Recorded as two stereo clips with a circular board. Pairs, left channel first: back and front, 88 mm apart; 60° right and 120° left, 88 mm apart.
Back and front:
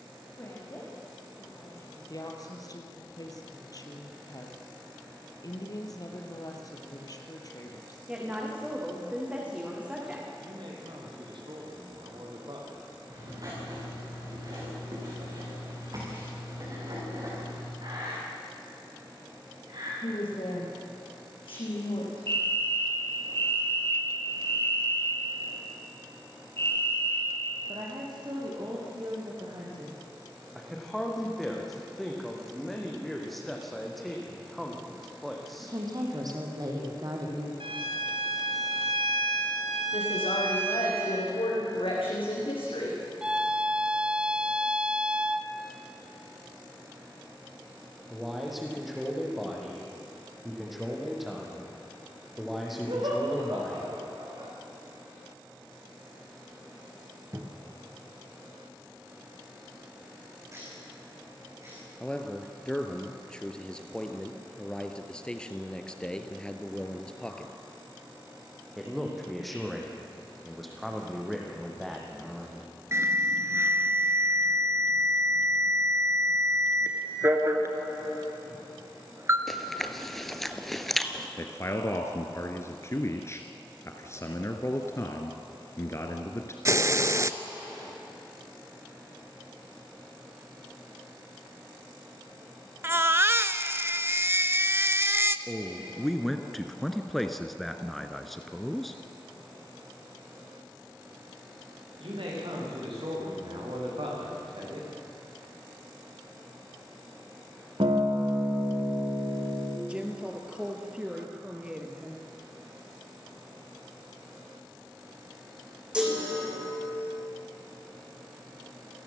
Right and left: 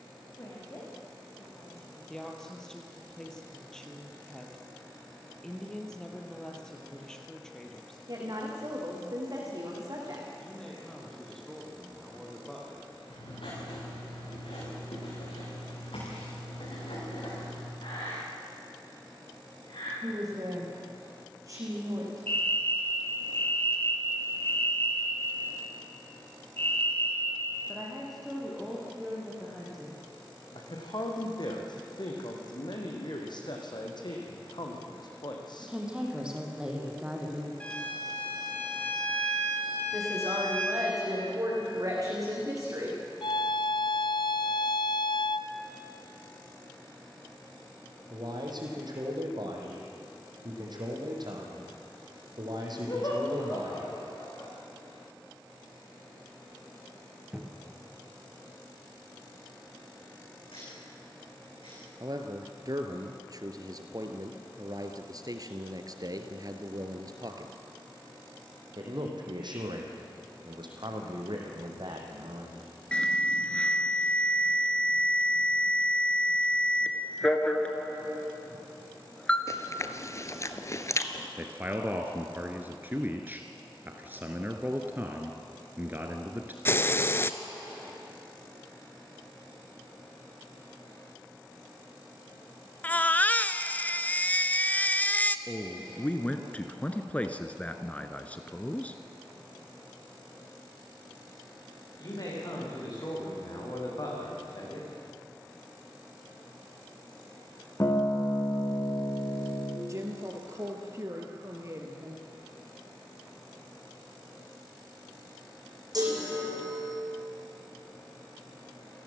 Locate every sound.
0.4 s a woman speaking: 120° right, 5.5 m
2.1 s a woman speaking: 140° right, 3 m
8.1 s a woman speaking: 75° left, 6.5 m
10.4 s a man speaking: 25° left, 4.5 m
13.1 s writing: 45° right, 9 m
17.8 s breathing: 35° right, 8 m
20.0 s a woman speaking: 170° left, 7 m
22.3 s a fire alarm: 125° right, 4.5 m
27.7 s a woman speaking: 30° left, 5 m
30.6 s a man speaking: 90° right, 4.5 m
35.6 s a woman speaking: 40° left, 4.5 m
37.6 s a violin: 15° left, 4 m
39.9 s a woman speaking: 170° left, 7.5 m
43.2 s a violin: 80° right, 0.7 m
48.1 s a man speaking: 90° left, 4.5 m
52.9 s laughter: 20° right, 8 m
57.3 s a cupboard door: 40° left, 2 m
60.5 s ticking: 55° right, 9 m
62.0 s a man speaking: 105° left, 1.7 m
68.8 s a man speaking: 90° left, 4 m
72.9 s an alarm: 5° left, 1.9 m
79.5 s chewing: 95° right, 1.1 m
81.4 s a man speaking: 165° left, 1.3 m
86.7 s a hiss: 20° right, 0.7 m
92.8 s a baby crying: 15° right, 0.7 m
95.5 s a man speaking: 95° right, 1.1 m
102.0 s a man speaking: 15° right, 9 m
107.8 s a guitar: 5° right, 4.5 m
109.9 s a woman speaking: 75° left, 2.5 m
115.9 s a chime: 80° left, 6 m